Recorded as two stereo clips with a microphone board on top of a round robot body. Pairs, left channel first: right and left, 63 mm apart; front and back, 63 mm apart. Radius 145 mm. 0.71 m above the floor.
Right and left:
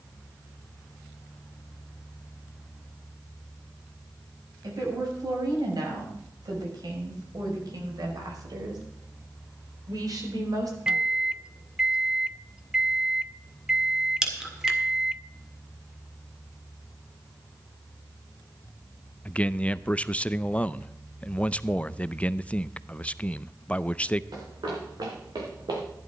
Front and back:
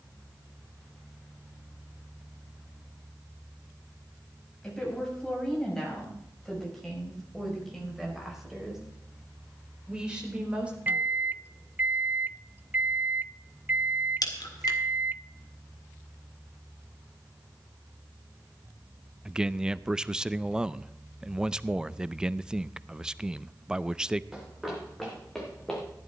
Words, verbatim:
"If it were Florina now," said the king, or the king's ambassadors, "we should be most..." Again, the empress was sitting alone, and once more they began to think of a scheme by which they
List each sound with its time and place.
4.6 s a woman speaking: 80° left, 6.5 m; by 10.8 s 110° left, 4 m
10.9 s a microwave: 155° left, 0.5 m
14.2 s a crack: 10° left, 1.9 m
19.2 s a man speaking: 120° right, 0.6 m
24.3 s running footsteps: 100° left, 5.5 m; by 25.8 s 80° left, 4.5 m